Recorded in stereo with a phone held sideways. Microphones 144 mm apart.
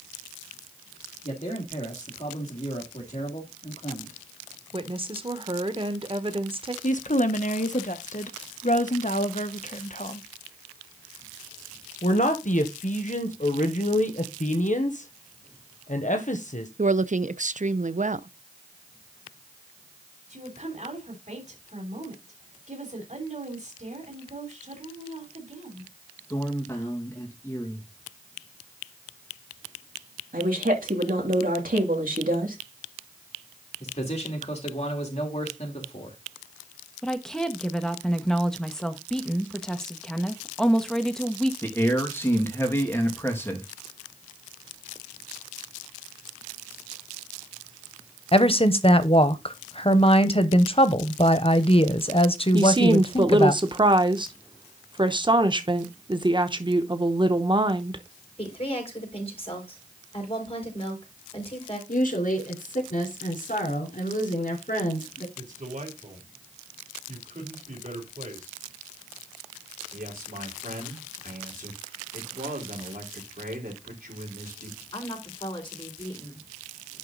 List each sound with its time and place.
1.2 s a man speaking: 50° left (ahead or behind), 2 m
4.7 s a woman speaking: 40° right (ahead or behind), 1.1 m
6.8 s a woman speaking: 60° left (ahead or behind), 0.9 m
12.0 s a man speaking: 60° left (ahead or behind), 1.0 m
16.8 s a woman speaking: 60° right (ahead or behind), 0.5 m
20.3 s a woman speaking: 55° right (ahead or behind), 3 m
26.3 s a man speaking: 20° left (ahead or behind), 1.9 m
30.3 s a woman speaking: 80° right, 2.5 m
33.8 s a man speaking: 50° left (ahead or behind), 3 m
37.0 s a woman speaking: 5° left (ahead or behind), 1.2 m
41.6 s a man speaking: 15° left (ahead or behind), 2.5 m
48.3 s a woman speaking: 40° left (ahead or behind), 0.8 m
52.5 s a woman speaking: 35° right (ahead or behind), 0.8 m
58.4 s a woman speaking: 45° left (ahead or behind), 4.5 m
61.9 s a woman speaking: 70° left (ahead or behind), 3.5 m
65.4 s a man speaking: 65° right (ahead or behind), 3 m
69.9 s a man speaking: 85° right, 4 m
74.9 s a woman speaking: 35° left (ahead or behind), 4.5 m